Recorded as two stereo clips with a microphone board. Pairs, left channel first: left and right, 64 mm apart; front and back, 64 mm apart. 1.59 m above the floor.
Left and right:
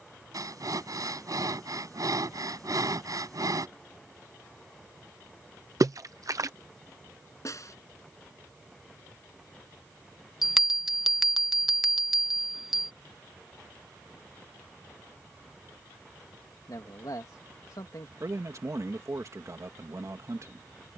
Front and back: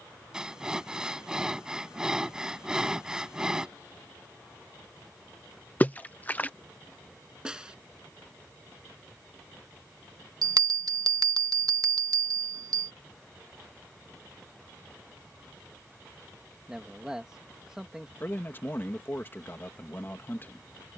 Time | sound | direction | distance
0.3 | breathing | 100° right | ?
5.8 | a splash | 65° right | ?
7.5 | a snare drum | 105° left | ?
10.4 | a bell | 175° right | ?
16.7 | a man speaking | 100° left | ?
18.2 | a man speaking | 55° right | ?